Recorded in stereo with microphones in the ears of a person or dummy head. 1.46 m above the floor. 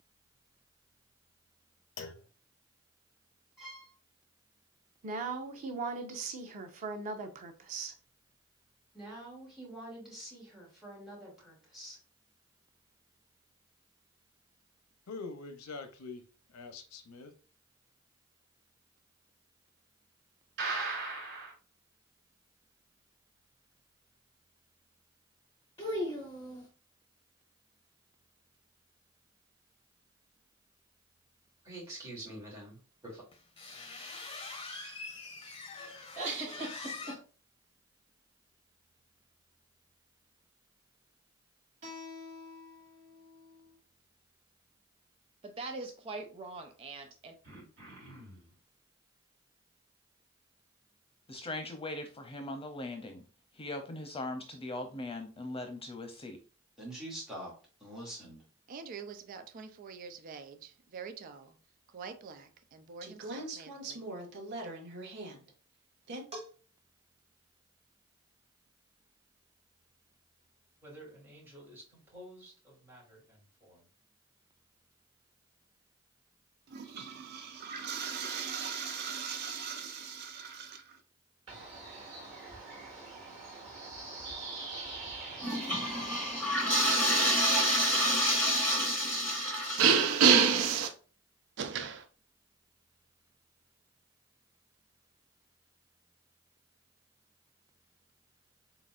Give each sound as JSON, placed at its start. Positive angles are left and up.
{"t": 2.0, "sound": "a clunk", "side_deg": 65, "distance_m": 0.6}
{"t": 3.6, "sound": "a violin", "side_deg": 0, "distance_m": 3.5}
{"t": 5.0, "sound": "a woman speaking", "side_deg": -40, "distance_m": 0.7}
{"t": 8.9, "sound": "a woman speaking", "side_deg": -5, "distance_m": 2.5}
{"t": 15.1, "sound": "a man speaking", "side_deg": 80, "distance_m": 0.7}
{"t": 20.6, "sound": "a gunshot", "side_deg": -60, "distance_m": 3.0}
{"t": 25.8, "sound": "a child speaking", "side_deg": 15, "distance_m": 0.6}
{"t": 31.6, "sound": "a man speaking", "side_deg": -15, "distance_m": 3.0}
{"t": 33.3, "sound": "a squeak", "side_deg": 30, "distance_m": 0.6}
{"t": 36.1, "sound": "a giggle", "side_deg": -35, "distance_m": 2.5}
{"t": 41.8, "sound": "a guitar", "side_deg": -40, "distance_m": 2.5}
{"t": 45.4, "sound": "a woman speaking", "side_deg": -30, "distance_m": 0.6}
{"t": 47.4, "sound": "throat clearing", "side_deg": -55, "distance_m": 3.0}
{"t": 51.3, "sound": "a woman speaking", "side_deg": 25, "distance_m": 0.6}
{"t": 56.8, "sound": "a man speaking", "side_deg": -5, "distance_m": 2.0}
{"t": 58.7, "sound": "a woman speaking", "side_deg": -45, "distance_m": 0.7}
{"t": 63.0, "sound": "a woman speaking", "side_deg": -60, "distance_m": 1.6}
{"t": 66.3, "sound": "a bell", "side_deg": -30, "distance_m": 1.1}
{"t": 70.8, "sound": "a man speaking", "side_deg": -10, "distance_m": 3.0}
{"t": 76.7, "sound": "a toilet flushing", "side_deg": -50, "distance_m": 0.5}
{"t": 81.5, "sound": "a bird", "side_deg": -30, "distance_m": 1.3}
{"t": 85.4, "sound": "a toilet flushing", "side_deg": 5, "distance_m": 3.5}
{"t": 89.8, "sound": "throat clearing", "side_deg": -80, "distance_m": 0.7}
{"t": 91.6, "sound": "a whoosh", "side_deg": -60, "distance_m": 0.5}